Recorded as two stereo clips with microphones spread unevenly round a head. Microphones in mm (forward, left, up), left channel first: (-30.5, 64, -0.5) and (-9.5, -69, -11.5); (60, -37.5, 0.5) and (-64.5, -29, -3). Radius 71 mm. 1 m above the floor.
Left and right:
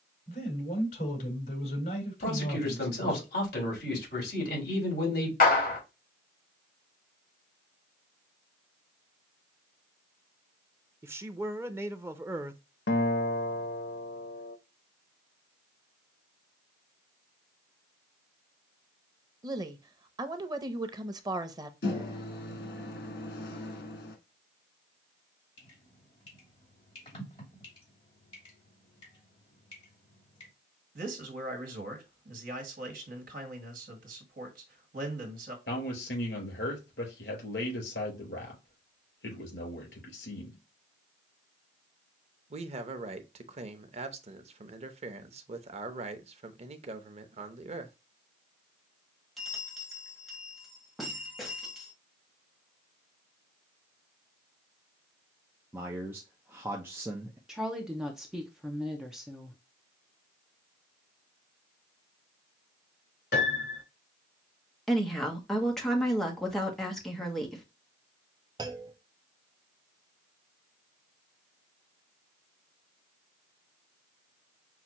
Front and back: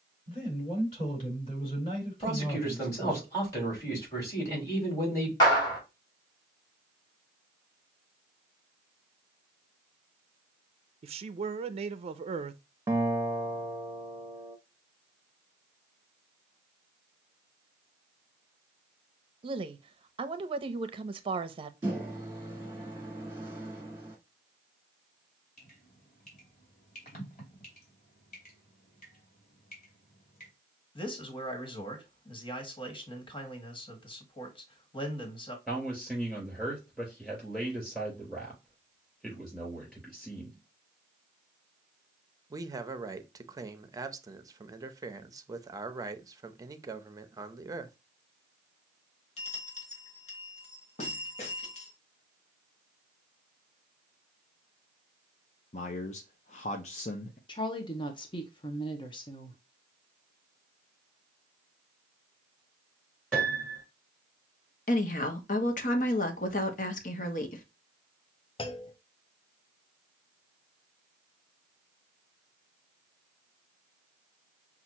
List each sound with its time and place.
0.3 s a man speaking: 55° left, 4 m
2.2 s a man speaking: 65° left, 3.5 m
5.4 s a clap: 60° left, 2.5 m
11.0 s a man speaking: 150° right, 0.5 m
12.9 s a guitar: 100° left, 0.7 m
19.4 s a woman speaking: 140° right, 0.7 m
21.8 s a microwave: 100° left, 1.3 m
25.6 s dripping: 40° left, 2.5 m
30.9 s a man speaking: 55° right, 1.9 m
35.7 s a man speaking: 80° left, 4 m
42.5 s a man speaking: 120° right, 0.8 m
49.4 s a bell: 10° left, 1.1 m
55.7 s a man speaking: 10° right, 0.7 m
57.5 s a woman speaking: 5° right, 0.8 m
63.3 s a piano: 80° left, 2.5 m
64.9 s a woman speaking: 10° left, 1.1 m
68.6 s a clunk: 35° right, 0.6 m